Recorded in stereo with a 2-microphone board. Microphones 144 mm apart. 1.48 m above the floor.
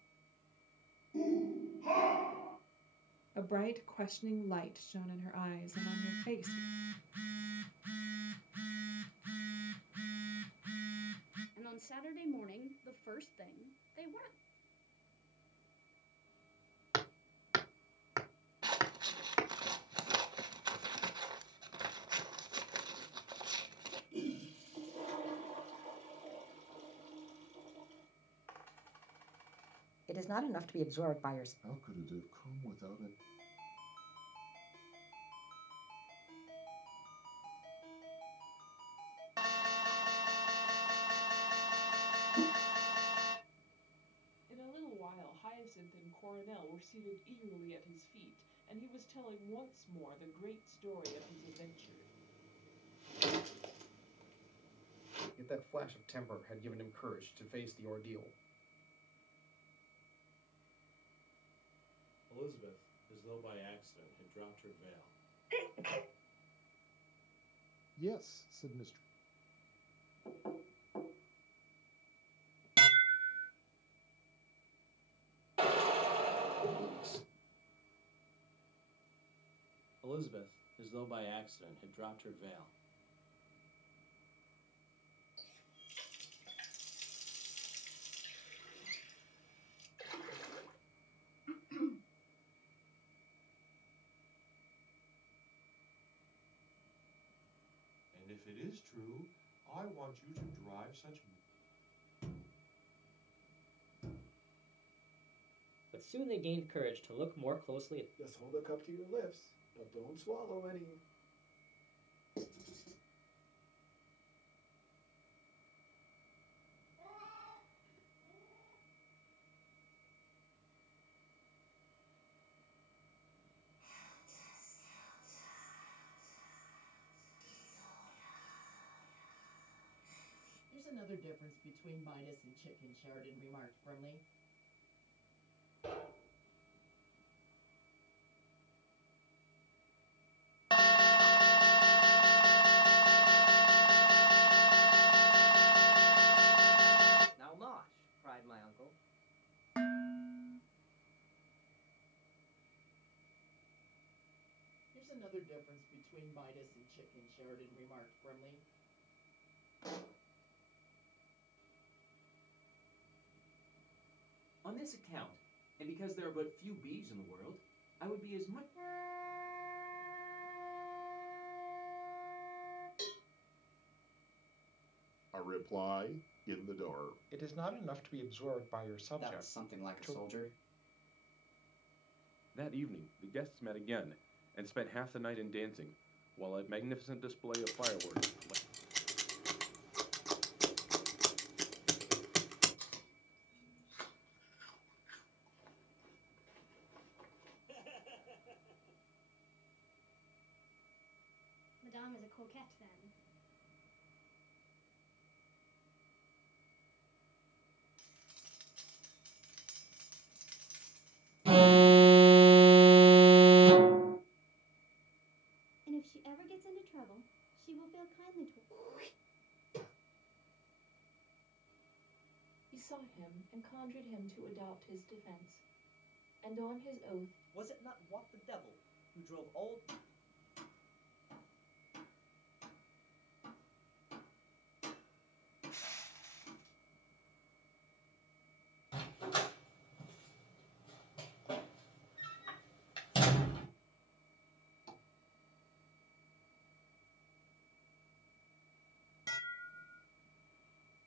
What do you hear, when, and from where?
1.1 s a shout: 70° left (ahead or behind), 2.5 m; by 2.6 s 55° left (ahead or behind), 2.5 m
3.4 s a woman speaking: 75° left (ahead or behind), 1.3 m
5.6 s a phone buzzing: 15° right (ahead or behind), 1.2 m
11.6 s a woman speaking: 90° left, 0.9 m
16.9 s hammering: 20° right (ahead or behind), 1.2 m
18.6 s scissors: 30° right (ahead or behind), 0.7 m
24.1 s a toilet flushing: 50° right (ahead or behind), 3 m
28.5 s a dropped coin: 15° left (ahead or behind), 1.9 m
30.1 s a man speaking: 15° left (ahead or behind), 1.1 m
31.6 s a man speaking: 25° right (ahead or behind), 1.1 m
33.2 s a ringtone: 20° left (ahead or behind), 5 m
39.4 s an alarm: 25° right (ahead or behind), 1.8 m
42.4 s a whoosh: 15° left (ahead or behind), 1.6 m
44.5 s a woman speaking: 50° left (ahead or behind), 2.0 m
51.0 s a whoosh: 50° right (ahead or behind), 1.9 m
55.4 s a man speaking: 10° left (ahead or behind), 1.8 m
62.3 s a man speaking: 80° left, 3.5 m
65.5 s a sneeze: 70° right (ahead or behind), 1.0 m
68.0 s a man speaking: 25° left (ahead or behind), 0.5 m
70.2 s knocking: 40° left (ahead or behind), 1.3 m
72.8 s dishes clattering: 35° right (ahead or behind), 0.6 m
75.6 s a drill: 40° right (ahead or behind), 2.5 m
80.0 s a man speaking: 35° right (ahead or behind), 1.3 m
85.4 s a running tap: 60° left (ahead or behind), 1.1 m
90.0 s a splash: 25° left (ahead or behind), 2.5 m
91.5 s throat clearing: 80° left, 1.4 m
98.1 s a man speaking: centre (ahead or behind), 3.5 m
100.4 s a thud: 20° left (ahead or behind), 4.5 m
105.9 s a man speaking: 50° right (ahead or behind), 0.9 m
108.2 s a man speaking: 60° left (ahead or behind), 4 m
112.4 s writing: 80° left, 2.5 m
117.0 s a cat meowing: 45° right (ahead or behind), 2 m
123.8 s whispering: 80° left, 2.5 m
130.7 s a woman speaking: 45° left (ahead or behind), 4.5 m
135.8 s knocking: 50° left (ahead or behind), 4.5 m
140.7 s an alarm: 35° left (ahead or behind), 0.8 m
147.4 s a man speaking: 5° left (ahead or behind), 2 m
149.8 s dishes clattering: 10° left (ahead or behind), 0.9 m
154.9 s a woman speaking: 65° left (ahead or behind), 2.5 m
159.8 s a pop: 25° left (ahead or behind), 1.3 m
164.6 s a man speaking: 20° left (ahead or behind), 2.5 m
168.8 s a flute: 30° left (ahead or behind), 2.5 m
173.0 s a cowbell: 75° left (ahead or behind), 4 m
175.3 s a man speaking: 30° left (ahead or behind), 1.1 m
177.3 s a man speaking: 5° left (ahead or behind), 1.6 m
179.2 s a man speaking: 45° left (ahead or behind), 2.5 m
182.6 s a man speaking: 5° left (ahead or behind), 0.9 m
187.5 s scissors: centre (ahead or behind), 1.2 m
192.8 s chewing: 15° left (ahead or behind), 2.5 m
197.7 s laughter: 85° left, 3.5 m
201.8 s a woman speaking: 60° left (ahead or behind), 2.5 m
208.0 s cutlery clinking: 10° right (ahead or behind), 1.3 m
211.4 s an alarm: 40° right (ahead or behind), 0.6 m
215.9 s a woman speaking: 45° left (ahead or behind), 2 m
218.7 s throat clearing: 60° left (ahead or behind), 4.5 m
222.7 s a woman speaking: 85° left, 4 m
227.5 s a man speaking: 45° left (ahead or behind), 1.9 m
229.9 s tapping: 55° left (ahead or behind), 3 m
235.7 s crushing: 20° left (ahead or behind), 0.8 m
238.9 s a dog barking: 35° left (ahead or behind), 2.5 m
244.9 s tapping: 80° left, 3.5 m
249.3 s dishes clattering: 25° left (ahead or behind), 0.8 m